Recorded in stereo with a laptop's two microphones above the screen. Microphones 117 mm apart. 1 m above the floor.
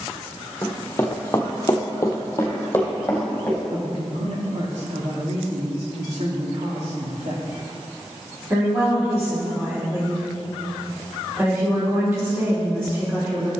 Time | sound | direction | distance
0.6 | running footsteps | 15° left (ahead or behind) | 1.7 m
3.7 | a man speaking | 70° right (ahead or behind) | 1.9 m
8.5 | a woman speaking | 20° right (ahead or behind) | 3 m